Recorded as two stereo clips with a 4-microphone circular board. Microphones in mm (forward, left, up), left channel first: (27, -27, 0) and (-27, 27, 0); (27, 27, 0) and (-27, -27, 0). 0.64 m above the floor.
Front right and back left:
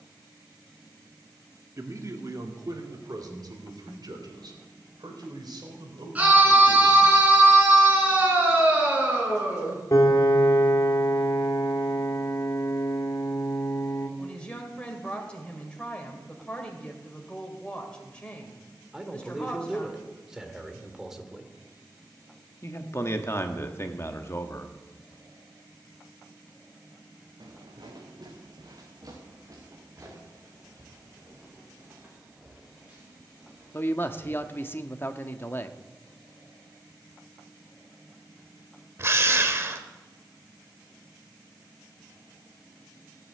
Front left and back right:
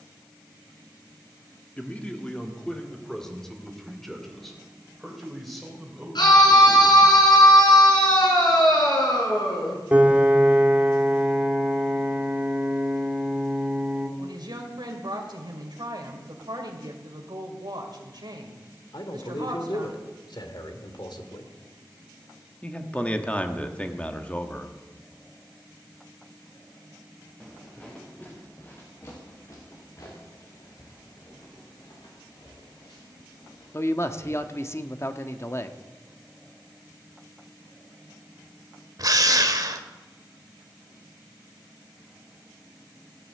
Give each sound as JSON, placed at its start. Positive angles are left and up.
{"t": 1.8, "sound": "a man speaking", "azimuth_deg": 110, "distance_m": 1.6}
{"t": 6.2, "sound": "a scream", "azimuth_deg": 65, "distance_m": 6.0}
{"t": 9.9, "sound": "a piano", "azimuth_deg": -75, "distance_m": 1.9}
{"t": 14.2, "sound": "a woman speaking", "azimuth_deg": -120, "distance_m": 2.5}
{"t": 18.9, "sound": "a man speaking", "azimuth_deg": 50, "distance_m": 1.9}
{"t": 22.6, "sound": "a man speaking", "azimuth_deg": -20, "distance_m": 1.3}
{"t": 27.4, "sound": "footsteps", "azimuth_deg": 125, "distance_m": 4.0}
{"t": 33.7, "sound": "a man speaking", "azimuth_deg": 5, "distance_m": 0.9}
{"t": 39.0, "sound": "a drill", "azimuth_deg": -170, "distance_m": 1.3}